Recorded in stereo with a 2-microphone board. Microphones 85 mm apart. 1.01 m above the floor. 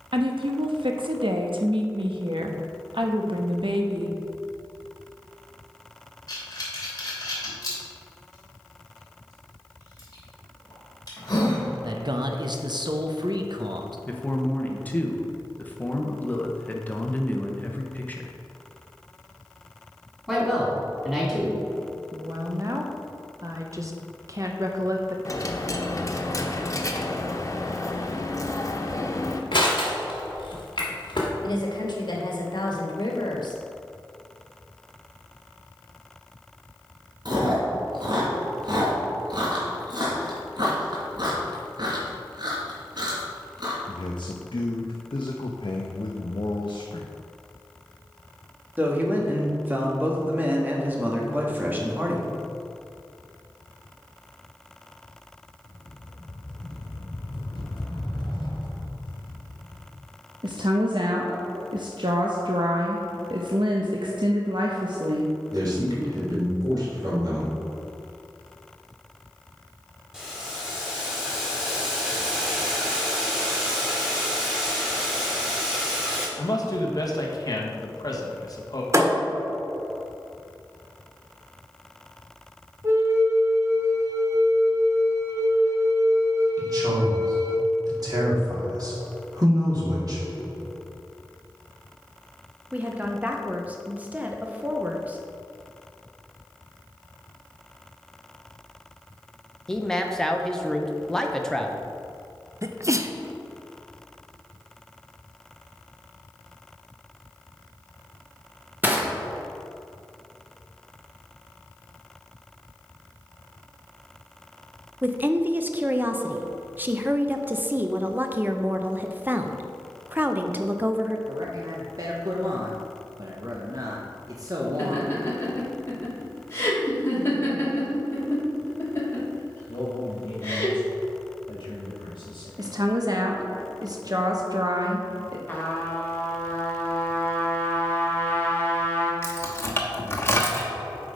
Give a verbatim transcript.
And if you will fix a day to meet me here, I will bring the baby. That God is the soul free cause. Before morning, too, the form of Lilith had dawned anew in every picture. Quite well, and I too. Well now, I just can't recollect that. It is a country that has a thousand rivers. He had subdued physical pain with moral strength. So he went and found both the man and his mother quite fresh and hearty. His tongue was out, his jaws dry, his limbs extended lifelessly. Their secret had been forced from them. I must do the best I can for the present, I suppose. It charms, it terrifies. Who knows which? We had gone backwards instead of forwards. He maps out his route like a traveler. With envious curiosity, she hurried up to see what a luckier mortal had found, crowding to look over her. I reckon I'd better put it on, but I'd rather not. It's so warm. His tongue was out, his jaws dry.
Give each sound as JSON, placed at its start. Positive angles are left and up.
{"t": 0.1, "sound": "a woman speaking", "side_deg": -80, "distance_m": 0.9}
{"t": 6.3, "sound": "breathing", "side_deg": 45, "distance_m": 2.5}
{"t": 11.8, "sound": "a man speaking", "side_deg": -55, "distance_m": 0.8}
{"t": 14.1, "sound": "a man speaking", "side_deg": 20, "distance_m": 0.9}
{"t": 20.3, "sound": "a man speaking", "side_deg": -10, "distance_m": 2.5}
{"t": 22.1, "sound": "a woman speaking", "side_deg": -40, "distance_m": 0.9}
{"t": 25.2, "sound": "a dropped coin", "side_deg": 40, "distance_m": 0.8}
{"t": 29.5, "sound": "crushing", "side_deg": 65, "distance_m": 2.0}
{"t": 31.4, "sound": "a woman speaking", "side_deg": 60, "distance_m": 1.2}
{"t": 37.2, "sound": "chewing", "side_deg": -60, "distance_m": 3.0}
{"t": 43.9, "sound": "a man speaking", "side_deg": 70, "distance_m": 0.7}
{"t": 48.8, "sound": "a man speaking", "side_deg": -20, "distance_m": 1.5}
{"t": 55.6, "sound": "a rattle", "side_deg": 65, "distance_m": 1.6}
{"t": 60.4, "sound": "a woman speaking", "side_deg": -65, "distance_m": 0.8}
{"t": 65.5, "sound": "a man speaking", "side_deg": -50, "distance_m": 3.0}
{"t": 70.1, "sound": "boiling", "side_deg": -5, "distance_m": 1.8}
{"t": 76.4, "sound": "a man speaking", "side_deg": 50, "distance_m": 1.3}
{"t": 78.9, "sound": "a thud", "side_deg": -35, "distance_m": 1.6}
{"t": 82.8, "sound": "a flute", "side_deg": -35, "distance_m": 1.2}
{"t": 86.6, "sound": "a man speaking", "side_deg": -50, "distance_m": 2.5}
{"t": 92.7, "sound": "a woman speaking", "side_deg": -15, "distance_m": 0.7}
{"t": 99.7, "sound": "a man speaking", "side_deg": 10, "distance_m": 0.7}
{"t": 102.6, "sound": "a sneeze", "side_deg": -35, "distance_m": 0.6}
{"t": 108.8, "sound": "crushing", "side_deg": -20, "distance_m": 1.3}
{"t": 115.0, "sound": "a woman speaking", "side_deg": -20, "distance_m": 0.6}
{"t": 121.3, "sound": "a man speaking", "side_deg": -45, "distance_m": 0.9}
{"t": 124.8, "sound": "laughter", "side_deg": 30, "distance_m": 3.0}
{"t": 129.7, "sound": "a man speaking", "side_deg": 65, "distance_m": 2.0}
{"t": 132.6, "sound": "a woman speaking", "side_deg": -50, "distance_m": 1.2}
{"t": 135.5, "sound": "a trumpet", "side_deg": 25, "distance_m": 1.3}
{"t": 139.2, "sound": "keys jangling", "side_deg": 30, "distance_m": 1.0}